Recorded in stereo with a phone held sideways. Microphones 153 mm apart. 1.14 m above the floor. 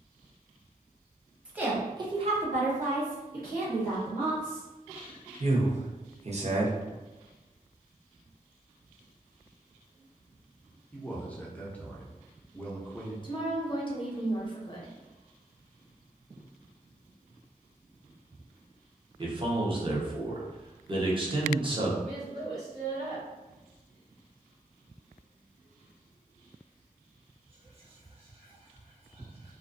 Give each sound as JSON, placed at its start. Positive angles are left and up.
{"t": 1.4, "sound": "a woman speaking", "side_deg": -5, "distance_m": 0.8}
{"t": 5.4, "sound": "a man speaking", "side_deg": -45, "distance_m": 0.7}
{"t": 10.9, "sound": "a man speaking", "side_deg": 10, "distance_m": 0.5}
{"t": 13.2, "sound": "a woman speaking", "side_deg": 30, "distance_m": 0.6}
{"t": 19.2, "sound": "a man speaking", "side_deg": -35, "distance_m": 0.7}
{"t": 22.0, "sound": "a woman speaking", "side_deg": -45, "distance_m": 1.4}
{"t": 27.5, "sound": "whispering", "side_deg": -40, "distance_m": 1.0}